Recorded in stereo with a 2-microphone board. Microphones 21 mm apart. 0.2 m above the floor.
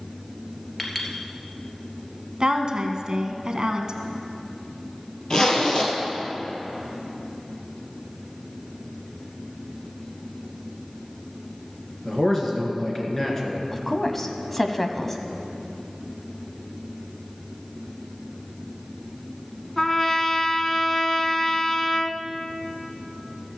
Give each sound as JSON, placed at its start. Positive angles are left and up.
{"t": 0.8, "sound": "a clink", "side_deg": 15, "distance_m": 1.9}
{"t": 2.4, "sound": "a woman speaking", "side_deg": -40, "distance_m": 1.4}
{"t": 5.3, "sound": "a zipper", "side_deg": 35, "distance_m": 2.5}
{"t": 12.1, "sound": "a man speaking", "side_deg": 25, "distance_m": 2.5}
{"t": 13.7, "sound": "a woman speaking", "side_deg": 15, "distance_m": 1.0}
{"t": 19.8, "sound": "a trumpet", "side_deg": 20, "distance_m": 0.7}